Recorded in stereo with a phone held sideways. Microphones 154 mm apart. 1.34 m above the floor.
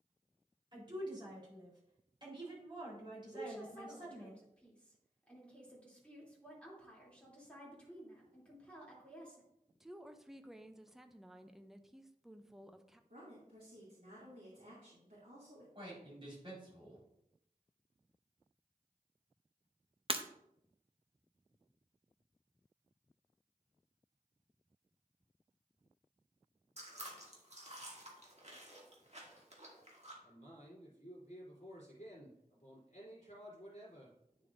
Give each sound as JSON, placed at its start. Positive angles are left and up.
{"t": 0.7, "sound": "a woman speaking", "side_deg": -30, "distance_m": 4.0}
{"t": 3.3, "sound": "a woman speaking", "side_deg": 10, "distance_m": 3.0}
{"t": 9.8, "sound": "a woman speaking", "side_deg": 0, "distance_m": 0.6}
{"t": 13.1, "sound": "a woman speaking", "side_deg": -70, "distance_m": 2.5}
{"t": 15.8, "sound": "a man speaking", "side_deg": -35, "distance_m": 4.5}
{"t": 20.1, "sound": "breaking glass", "side_deg": -35, "distance_m": 0.7}
{"t": 26.8, "sound": "chewing", "side_deg": -45, "distance_m": 1.6}
{"t": 30.2, "sound": "a man speaking", "side_deg": 55, "distance_m": 3.5}